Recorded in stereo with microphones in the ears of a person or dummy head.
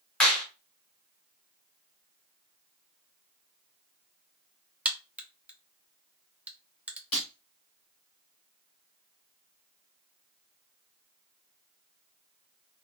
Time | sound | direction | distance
0.2 | a clap | 10° left (ahead or behind) | 0.9 m
4.8 | a crack | 10° right (ahead or behind) | 0.7 m
7.1 | breaking glass | 25° left (ahead or behind) | 1.1 m